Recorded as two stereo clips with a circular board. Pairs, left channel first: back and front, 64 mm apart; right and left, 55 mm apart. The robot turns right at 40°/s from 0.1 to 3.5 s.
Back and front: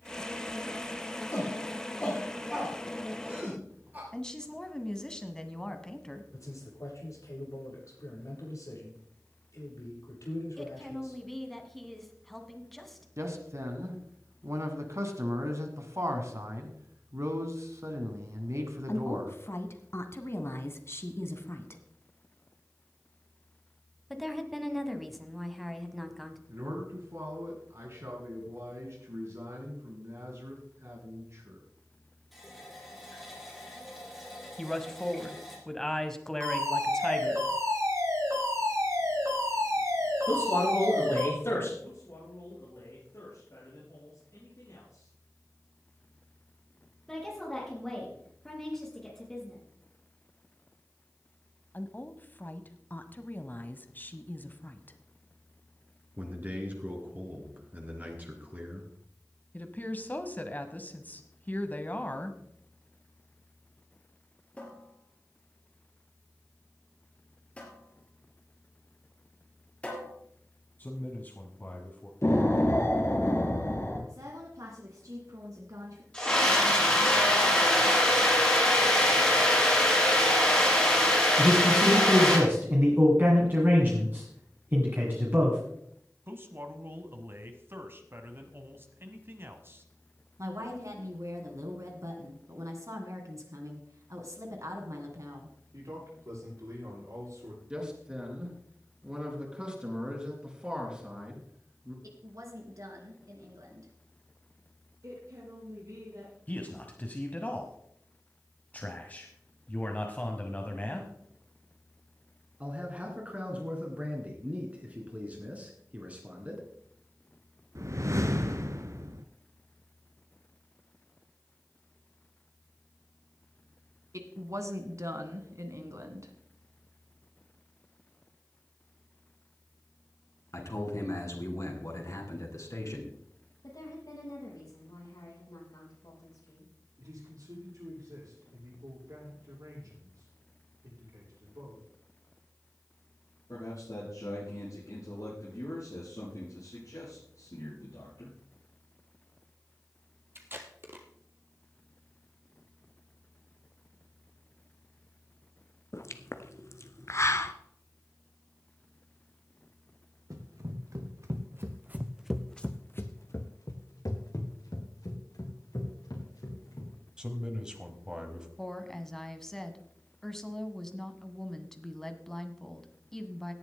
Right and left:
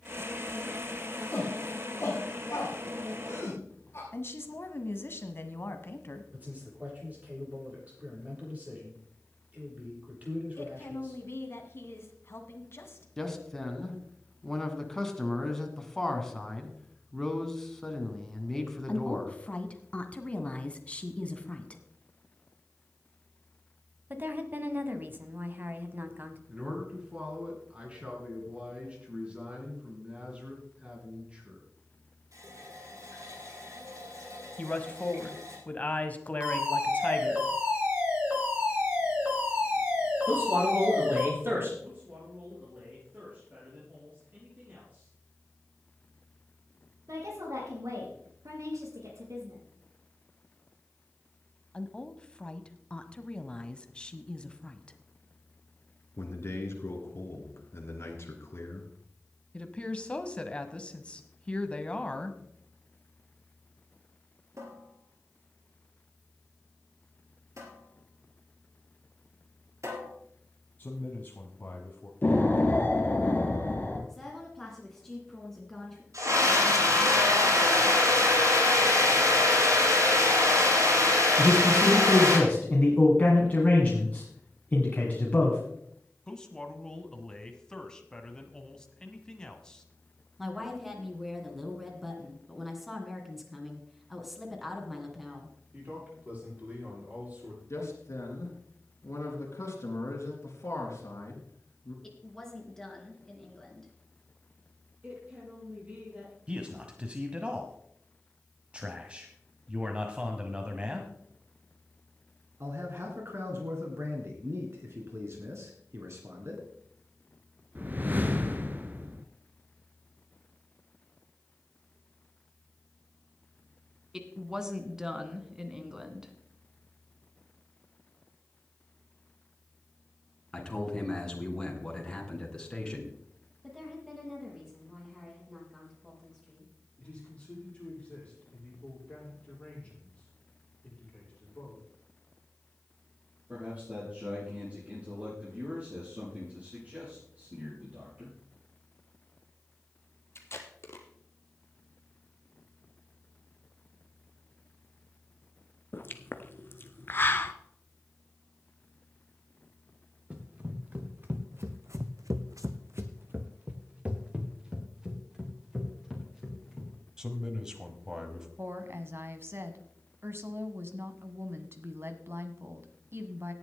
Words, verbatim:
And she's more of a musician than you are a painter. But since the question is capable of experimental decision, it would be gratuitous rashness. It can only be that he is helping justice. Just then, one of the customers at the far side rose suddenly and made for the An door. An old fright ought to realize she is a fright. But there had been another reason why Harry had not gone to... In order to follow it, I shall be obliged to resign from Nazareth Avenue Church. He rushed forward, with eyes glaring like a tiger. Postwater will allay thirst. Postwater will allay thirst better than almost anything else. But I guess all that can wait, for I'm anxious to get to business. An old fright ought to realize she is a fright. When the days grow cold and the nights are clear. It appears so, said Athos, since here they are. Some minutes went by before... Serve on a platter with stewed prawns and garnish with... It is considered to exist in the organic derangements indicated above. Postwater will allay thirst better than almost anything else. My wife had me wear the little red button, but when I saw Americans coming, I would slip it out of my lapel. He talked pleasantly on all sorts... Just then, one of the customers at the far side... It wasn't done in England. It can only be that... He is not deceived at all. Trash. You are not fond of another man? I'll have half a crown's worth of brandy. Neat, if you please, miss, he responded. It wasn't done in England. I told him as we went what had happened at the station. But there had been another reason why Harry had not gone to Bolton Street. It is considered to exist in the organic derangements indicated above. Perhaps that gigantic intellect of yours has something to suggest, sneered the doctor. Some minutes went by before... For, as I have said, Ursula was not a woman to be led blindfold, even by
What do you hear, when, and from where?
1.3 s a shout: 145° right, 4.5 m; by 4.0 s 55° right, 4.5 m
4.1 s a woman speaking: 105° right, 1.3 m
6.3 s a man speaking: 150° left, 8 m
10.6 s a woman speaking: 95° right, 2 m
13.2 s a man speaking: 10° right, 1.9 m
18.9 s a woman speaking: 150° right, 1.6 m
24.1 s a woman speaking: 90° left, 1.5 m
26.5 s a man speaking: 25° left, 3 m
32.3 s a running tap: 90° left, 6 m
34.6 s a man speaking: 105° right, 1.4 m
36.4 s a fire alarm: 20° left, 6.5 m
40.3 s a man speaking: 130° left, 7.5 m
41.8 s a man speaking: 145° left, 6 m
47.1 s a woman speaking: 100° left, 6.5 m
51.7 s a woman speaking: 150° right, 1.1 m
56.2 s a man speaking: 60° right, 2.5 m
59.5 s a woman speaking: 145° right, 1.3 m
64.6 s a cupboard door: 110° left, 3.5 m
70.8 s a man speaking: 135° right, 1.8 m
72.2 s an explosion: 140° right, 3.5 m
74.1 s a woman speaking: 10° right, 2 m
76.1 s a scream: 105° left, 8 m
81.4 s a man speaking: 40° right, 2.5 m
86.3 s a man speaking: 20° right, 1.3 m
90.4 s a woman speaking: straight ahead, 3 m
95.7 s a man speaking: 30° left, 8 m
97.7 s a man speaking: 75° right, 4 m
102.0 s a woman speaking: 10° right, 3.5 m
105.0 s a woman speaking: 25° left, 7 m
106.5 s a man speaking: 140° left, 1.4 m
112.6 s a man speaking: 65° left, 2.5 m
117.8 s a whoosh: 35° left, 0.9 m
124.1 s a woman speaking: 10° left, 1.6 m
130.5 s a man speaking: 165° right, 3 m
133.6 s a woman speaking: 170° left, 7.5 m
137.0 s a man speaking: 25° right, 7 m
143.5 s a man speaking: 155° left, 8 m
150.3 s tape being pulled: 55° right, 1.8 m
155.9 s a pop: 140° right, 0.8 m
160.3 s running footsteps: 25° left, 2.5 m; by 166.9 s 175° left, 5.5 m
167.2 s a man speaking: 40° left, 1.6 m
168.6 s a woman speaking: 100° left, 1.3 m